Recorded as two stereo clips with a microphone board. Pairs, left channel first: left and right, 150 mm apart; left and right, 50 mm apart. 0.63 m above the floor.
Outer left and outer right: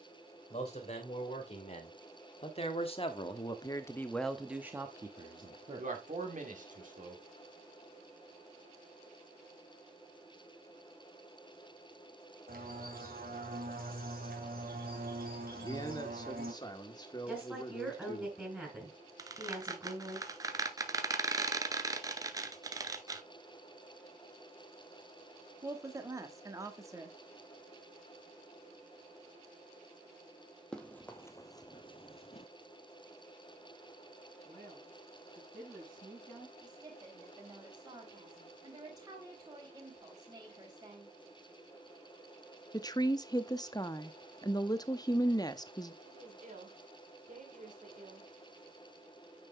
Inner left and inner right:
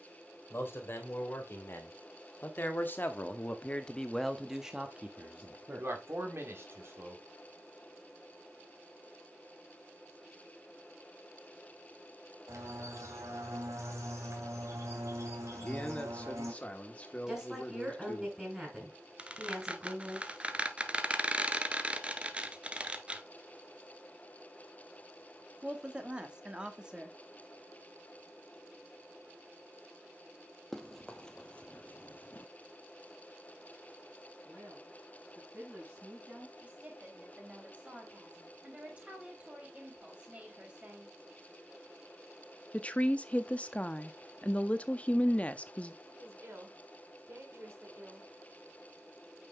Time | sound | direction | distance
0.5 | a man speaking | 50° left (ahead or behind) | 3 m
5.8 | a man speaking | 60° right (ahead or behind) | 2 m
12.5 | a bird | 75° right (ahead or behind) | 2.5 m
15.5 | a man speaking | 25° left (ahead or behind) | 1.5 m
17.3 | a woman speaking | 10° right (ahead or behind) | 5.5 m
19.2 | a squeak | 25° right (ahead or behind) | 0.7 m
25.6 | a woman speaking | 20° right (ahead or behind) | 1.3 m
30.7 | running footsteps | 5° left (ahead or behind) | 1.0 m
34.5 | a woman speaking | 25° right (ahead or behind) | 5 m
36.6 | a woman speaking | 25° right (ahead or behind) | 4 m
42.7 | a woman speaking | 25° left (ahead or behind) | 0.6 m
46.0 | a woman speaking | 60° right (ahead or behind) | 2.5 m